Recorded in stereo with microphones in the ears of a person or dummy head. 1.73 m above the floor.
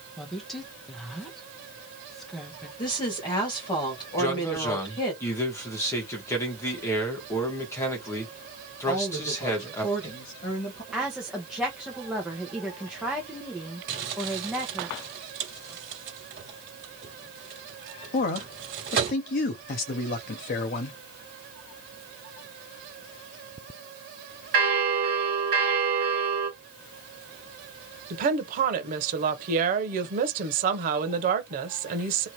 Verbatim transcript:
Mother did that? This is asphalt or Jean mineral Valjean, pit. Either for the sake of getting the air or mechanically, thrust his head up. Are in the As this objectionable lover had either contrived a meeting or had met her. Aura, what think you? Asked the reluctant fair one. Depend upon it, Mister Lapierre, you've missed him somehow in the darkness, and he's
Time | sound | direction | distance
0.2 | a woman speaking | 5° left (ahead or behind) | 1.2 m
2.8 | a woman speaking | 25° left (ahead or behind) | 2 m
4.2 | a man speaking | 20° left (ahead or behind) | 1.7 m
8.8 | a woman speaking | 35° left (ahead or behind) | 1.9 m
10.9 | a woman speaking | 5° right (ahead or behind) | 1.2 m
13.9 | crumpling | 40° right (ahead or behind) | 1.8 m
18.1 | a man speaking | 45° left (ahead or behind) | 0.7 m
24.5 | a bell | 45° right (ahead or behind) | 1.4 m
28.1 | a woman speaking | 45° right (ahead or behind) | 0.9 m